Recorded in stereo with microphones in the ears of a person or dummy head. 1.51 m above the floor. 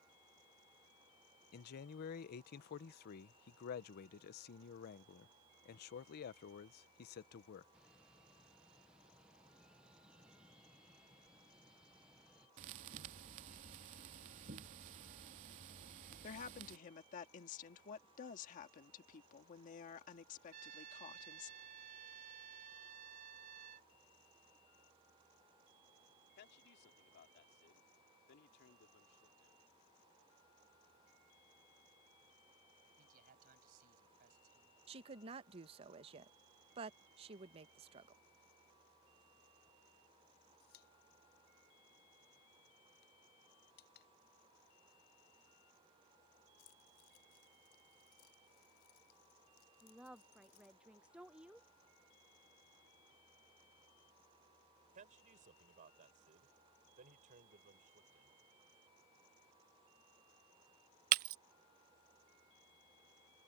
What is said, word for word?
In January eighteen forty-three, he graduated as senior wrangler, and shortly afterwards, he set to work. There happened to him at that instant what does happen to people when they are unexpectedly caught in... Can't you do something about that, Sid? Then he turned the von Schlitt down. Lydia had time to seize and press his hand. She could not do so as yet, but she would make the struggle. Love bright red drinks, don't you? Can't you do something about that, Sid? Then he turned the von Schlitt down.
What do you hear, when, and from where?
1.5 s a man speaking: 55° left (ahead or behind)
7.7 s a bird: 5° right (ahead or behind)
12.6 s a thud: 30° right (ahead or behind)
16.2 s a woman speaking: 45° left (ahead or behind)
20.5 s a trumpet: 45° right (ahead or behind)
26.4 s a man speaking: 60° left (ahead or behind)
33.0 s a man speaking: 45° right (ahead or behind)
34.9 s a woman speaking: 30° right (ahead or behind)
40.6 s a pop: 60° left (ahead or behind)
46.6 s keys jangling: 80° left
49.8 s a woman speaking: 10° right (ahead or behind)
55.0 s a man speaking: 45° right (ahead or behind)
61.1 s breaking glass: 45° right (ahead or behind)